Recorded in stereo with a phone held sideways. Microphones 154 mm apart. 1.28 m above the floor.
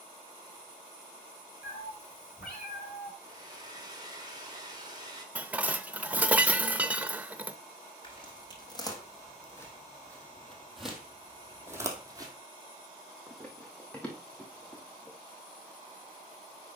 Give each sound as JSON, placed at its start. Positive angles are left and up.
{"t": 1.6, "sound": "a cat meowing", "side_deg": 65, "distance_m": 2.5}
{"t": 3.2, "sound": "a hair dryer", "side_deg": -25, "distance_m": 2.0}
{"t": 5.3, "sound": "dishes clattering", "side_deg": -10, "distance_m": 0.5}
{"t": 8.0, "sound": "footsteps", "side_deg": 30, "distance_m": 3.0}
{"t": 13.3, "sound": "running footsteps", "side_deg": 0, "distance_m": 2.5}